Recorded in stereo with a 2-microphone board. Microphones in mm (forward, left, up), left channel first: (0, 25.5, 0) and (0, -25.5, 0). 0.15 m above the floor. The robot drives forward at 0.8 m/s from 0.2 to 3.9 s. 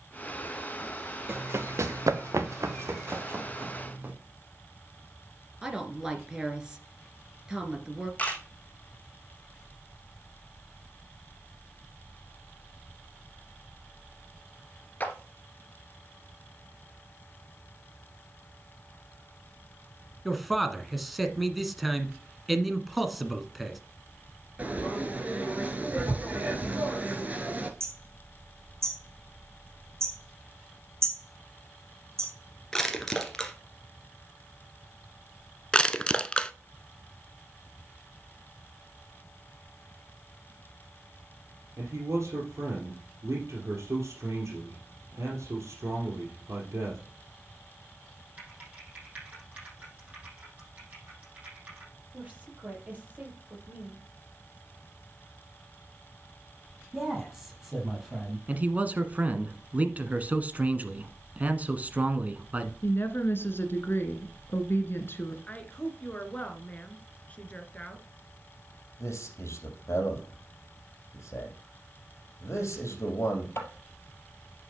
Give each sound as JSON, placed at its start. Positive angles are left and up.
{"t": 1.3, "sound": "running footsteps", "side_deg": -45, "distance_m": 1.7}
{"t": 5.6, "sound": "a woman speaking", "side_deg": -15, "distance_m": 1.8}
{"t": 8.2, "sound": "a camera shutter", "side_deg": 30, "distance_m": 2.0}
{"t": 15.0, "sound": "a clap", "side_deg": 30, "distance_m": 2.0}
{"t": 20.2, "sound": "a man speaking", "side_deg": 0, "distance_m": 1.4}
{"t": 24.6, "sound": "frying", "side_deg": -30, "distance_m": 1.8}
{"t": 27.8, "sound": "hammering", "side_deg": -60, "distance_m": 6.0}
{"t": 32.7, "sound": "crushing", "side_deg": 10, "distance_m": 1.7}
{"t": 35.7, "sound": "crushing", "side_deg": 20, "distance_m": 0.5}
{"t": 41.8, "sound": "a man speaking", "side_deg": -70, "distance_m": 3.5}
{"t": 48.4, "sound": "typing on a keyboard", "side_deg": -30, "distance_m": 6.0}
{"t": 52.1, "sound": "a woman speaking", "side_deg": -30, "distance_m": 5.0}
{"t": 56.9, "sound": "a man speaking", "side_deg": -10, "distance_m": 5.5}
{"t": 58.5, "sound": "a man speaking", "side_deg": -30, "distance_m": 1.2}
{"t": 62.8, "sound": "a woman speaking", "side_deg": 45, "distance_m": 1.5}
{"t": 65.5, "sound": "a woman speaking", "side_deg": 25, "distance_m": 1.7}
{"t": 69.0, "sound": "a man speaking", "side_deg": 70, "distance_m": 4.0}
{"t": 73.6, "sound": "tapping", "side_deg": 60, "distance_m": 4.0}